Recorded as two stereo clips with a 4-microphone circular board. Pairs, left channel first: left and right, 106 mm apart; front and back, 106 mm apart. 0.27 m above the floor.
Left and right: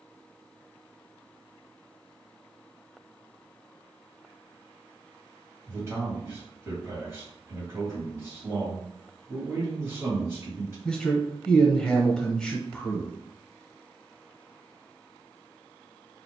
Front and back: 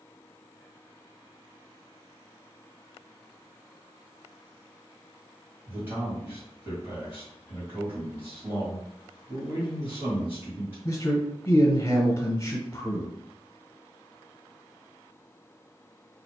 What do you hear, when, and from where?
5.7 s a man speaking: 130° right, 1.7 m
10.8 s a man speaking: 10° left, 1.0 m